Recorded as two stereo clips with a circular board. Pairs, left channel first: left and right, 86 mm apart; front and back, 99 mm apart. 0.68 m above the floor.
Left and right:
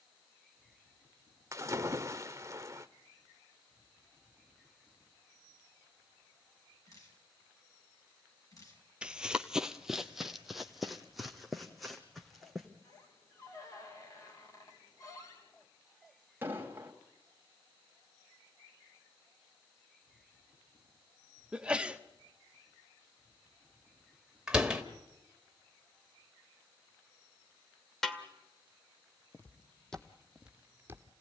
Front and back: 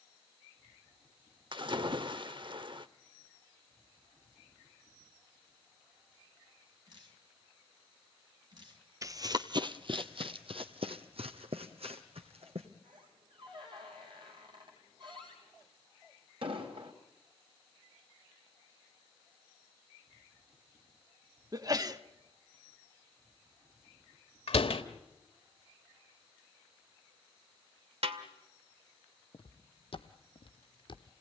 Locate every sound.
1.5 s a splash: 145° right, 0.8 m
6.9 s dripping: 140° left, 5 m
9.0 s running footsteps: 160° right, 0.8 m; by 12.7 s straight behind, 2.5 m
12.8 s a squeak: 140° left, 4.5 m
16.4 s an explosion: 155° right, 2.5 m
21.5 s a sneeze: 160° right, 1.1 m
24.5 s a door slam: 10° right, 1.7 m
28.0 s a snare drum: 175° left, 1.8 m
29.3 s footsteps: 25° left, 1.7 m; by 31.1 s 30° right, 1.7 m